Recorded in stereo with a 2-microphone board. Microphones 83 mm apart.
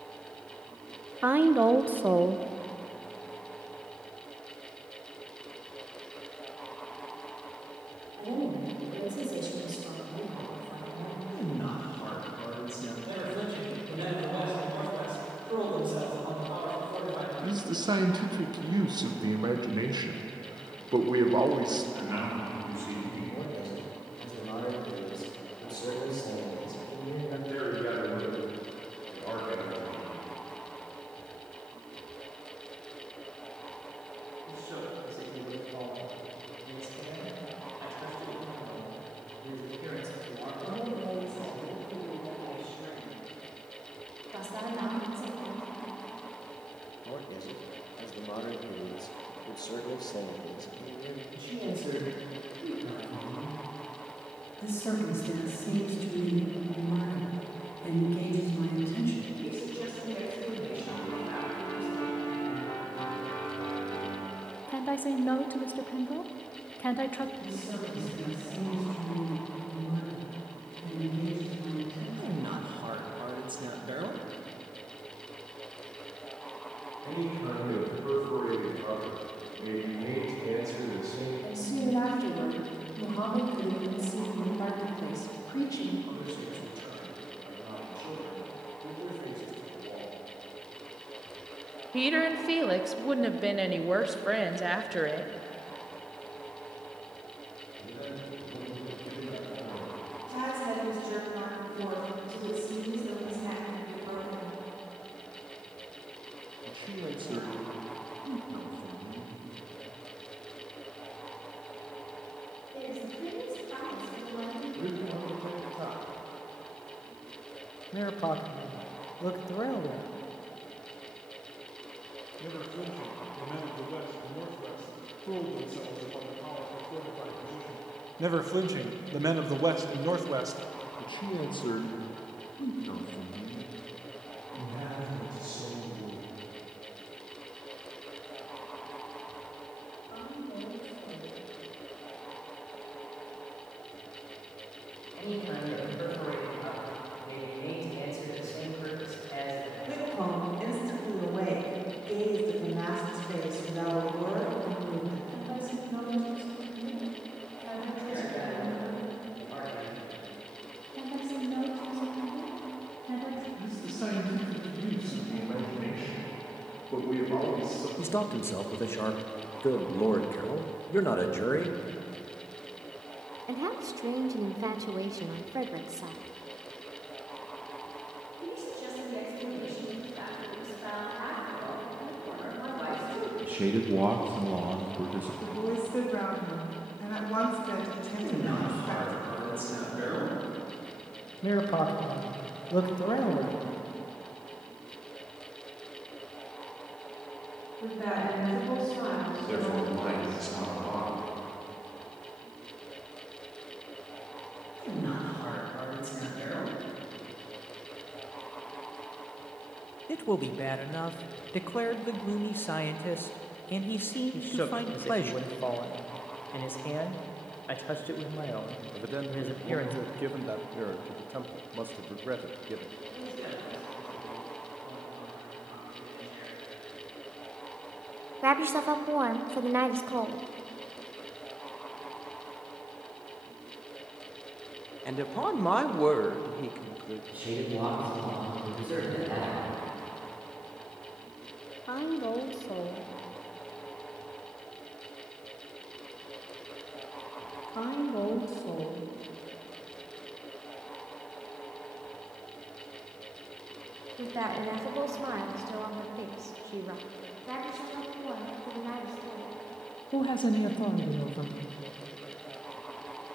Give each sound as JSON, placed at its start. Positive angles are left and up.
{"t": 1.2, "sound": "a woman speaking", "side_deg": -25, "distance_m": 0.6}
{"t": 8.2, "sound": "a woman speaking", "side_deg": -60, "distance_m": 3.0}
{"t": 11.3, "sound": "a man speaking", "side_deg": 35, "distance_m": 1.4}
{"t": 13.0, "sound": "a man speaking", "side_deg": -85, "distance_m": 5.5}
{"t": 17.4, "sound": "a man speaking", "side_deg": -55, "distance_m": 0.9}
{"t": 21.9, "sound": "a man speaking", "side_deg": -35, "distance_m": 3.0}
{"t": 23.3, "sound": "a man speaking", "side_deg": 55, "distance_m": 3.0}
{"t": 27.5, "sound": "a man speaking", "side_deg": 15, "distance_m": 3.0}
{"t": 34.5, "sound": "a man speaking", "side_deg": -35, "distance_m": 3.5}
{"t": 40.6, "sound": "a woman speaking", "side_deg": 5, "distance_m": 4.0}
{"t": 44.3, "sound": "a woman speaking", "side_deg": -35, "distance_m": 3.0}
{"t": 47.0, "sound": "a man speaking", "side_deg": 50, "distance_m": 1.0}
{"t": 51.3, "sound": "a man speaking", "side_deg": -80, "distance_m": 3.0}
{"t": 54.6, "sound": "a man speaking", "side_deg": 30, "distance_m": 2.5}
{"t": 59.3, "sound": "a woman speaking", "side_deg": -20, "distance_m": 5.5}
{"t": 60.9, "sound": "a piano", "side_deg": 35, "distance_m": 2.5}
{"t": 64.7, "sound": "a woman speaking", "side_deg": 20, "distance_m": 0.6}
{"t": 67.4, "sound": "a man speaking", "side_deg": -15, "distance_m": 5.0}
{"t": 72.2, "sound": "a man speaking", "side_deg": -70, "distance_m": 1.1}
{"t": 77.0, "sound": "a man speaking", "side_deg": -45, "distance_m": 4.0}
{"t": 81.4, "sound": "a woman speaking", "side_deg": 45, "distance_m": 2.0}
{"t": 86.1, "sound": "a man speaking", "side_deg": -65, "distance_m": 2.5}
{"t": 91.9, "sound": "a woman speaking", "side_deg": -5, "distance_m": 0.6}
{"t": 97.8, "sound": "a man speaking", "side_deg": 80, "distance_m": 2.5}
{"t": 100.3, "sound": "a woman speaking", "side_deg": -65, "distance_m": 3.5}
{"t": 106.7, "sound": "a man speaking", "side_deg": -75, "distance_m": 1.6}
{"t": 112.7, "sound": "a woman speaking", "side_deg": 15, "distance_m": 3.0}
{"t": 114.8, "sound": "a man speaking", "side_deg": -55, "distance_m": 1.1}
{"t": 117.9, "sound": "a man speaking", "side_deg": 45, "distance_m": 0.7}
{"t": 122.4, "sound": "a man speaking", "side_deg": 15, "distance_m": 1.2}
{"t": 128.2, "sound": "a man speaking", "side_deg": -45, "distance_m": 0.8}
{"t": 131.0, "sound": "a man speaking", "side_deg": 75, "distance_m": 0.9}
{"t": 134.5, "sound": "a man speaking", "side_deg": -55, "distance_m": 3.0}
{"t": 140.0, "sound": "a woman speaking", "side_deg": 80, "distance_m": 2.5}
{"t": 145.2, "sound": "a man speaking", "side_deg": 40, "distance_m": 3.5}
{"t": 149.9, "sound": "a woman speaking", "side_deg": -10, "distance_m": 3.5}
{"t": 155.3, "sound": "a woman speaking", "side_deg": -20, "distance_m": 4.0}
{"t": 158.1, "sound": "a man speaking", "side_deg": 15, "distance_m": 2.5}
{"t": 160.9, "sound": "a woman speaking", "side_deg": -35, "distance_m": 2.0}
{"t": 163.6, "sound": "a man speaking", "side_deg": 10, "distance_m": 1.7}
{"t": 168.0, "sound": "a man speaking", "side_deg": 30, "distance_m": 0.8}
{"t": 173.5, "sound": "a woman speaking", "side_deg": -45, "distance_m": 0.6}
{"t": 178.4, "sound": "a woman speaking", "side_deg": -35, "distance_m": 5.5}
{"t": 183.4, "sound": "a man speaking", "side_deg": -20, "distance_m": 0.8}
{"t": 185.4, "sound": "a woman speaking", "side_deg": 30, "distance_m": 1.3}
{"t": 188.2, "sound": "a man speaking", "side_deg": -25, "distance_m": 4.0}
{"t": 191.4, "sound": "a man speaking", "side_deg": 55, "distance_m": 1.2}
{"t": 197.8, "sound": "a woman speaking", "side_deg": 10, "distance_m": 3.5}
{"t": 199.5, "sound": "a man speaking", "side_deg": 0, "distance_m": 4.0}
{"t": 204.8, "sound": "a man speaking", "side_deg": 20, "distance_m": 4.5}
{"t": 210.1, "sound": "a man speaking", "side_deg": 25, "distance_m": 0.5}
{"t": 214.3, "sound": "a man speaking", "side_deg": 25, "distance_m": 0.8}
{"t": 218.9, "sound": "a man speaking", "side_deg": -25, "distance_m": 0.6}
{"t": 223.1, "sound": "a man speaking", "side_deg": -65, "distance_m": 3.5}
{"t": 228.4, "sound": "a woman speaking", "side_deg": -25, "distance_m": 0.6}
{"t": 235.1, "sound": "a woman speaking", "side_deg": 10, "distance_m": 0.5}
{"t": 237.3, "sound": "a man speaking", "side_deg": -20, "distance_m": 4.0}
{"t": 241.9, "sound": "a woman speaking", "side_deg": 45, "distance_m": 0.7}
{"t": 247.7, "sound": "a woman speaking", "side_deg": 40, "distance_m": 1.0}
{"t": 254.2, "sound": "a woman speaking", "side_deg": -35, "distance_m": 1.1}
{"t": 257.5, "sound": "a woman speaking", "side_deg": -5, "distance_m": 1.3}
{"t": 260.1, "sound": "a woman speaking", "side_deg": 70, "distance_m": 0.9}